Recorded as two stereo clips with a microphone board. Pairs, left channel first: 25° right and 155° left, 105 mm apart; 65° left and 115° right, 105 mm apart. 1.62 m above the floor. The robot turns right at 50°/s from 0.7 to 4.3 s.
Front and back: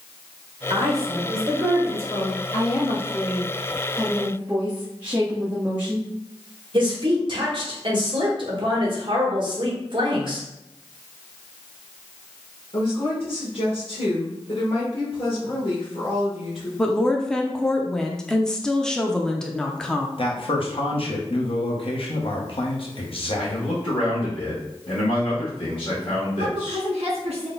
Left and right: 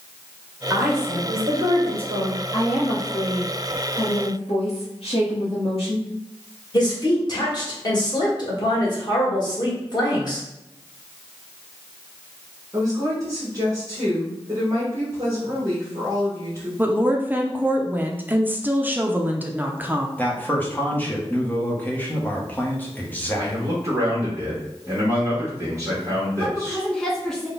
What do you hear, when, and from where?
0.7 s a woman speaking: 155° left, 1.9 m; by 2.4 s 125° right, 1.9 m
2.5 s a woman speaking: 5° right, 1.1 m; by 6.1 s 85° left, 1.1 m
6.7 s a woman speaking: 115° left, 1.4 m
12.7 s a woman speaking: 55° right, 1.3 m
16.8 s a woman speaking: 90° right, 0.5 m
20.2 s a man speaking: 5° right, 1.0 m
23.4 s a man speaking: 50° right, 1.5 m
26.4 s a woman speaking: 150° left, 1.3 m